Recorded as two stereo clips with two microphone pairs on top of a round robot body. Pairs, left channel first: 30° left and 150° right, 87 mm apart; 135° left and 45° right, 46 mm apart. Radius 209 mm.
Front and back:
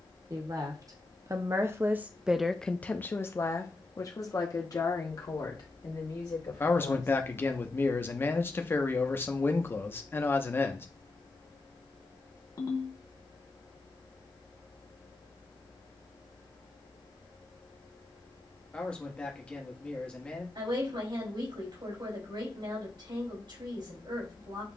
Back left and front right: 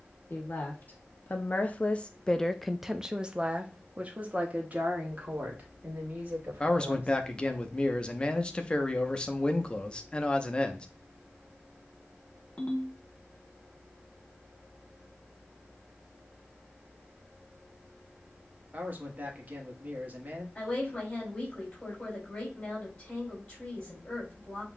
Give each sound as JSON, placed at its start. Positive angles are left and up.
{"t": 0.3, "sound": "a woman speaking", "azimuth_deg": 175, "distance_m": 1.2}
{"t": 6.6, "sound": "a man speaking", "azimuth_deg": 65, "distance_m": 1.0}
{"t": 12.6, "sound": "a ringtone", "azimuth_deg": 70, "distance_m": 1.5}
{"t": 18.7, "sound": "a man speaking", "azimuth_deg": -40, "distance_m": 1.6}
{"t": 20.6, "sound": "a woman speaking", "azimuth_deg": -150, "distance_m": 3.0}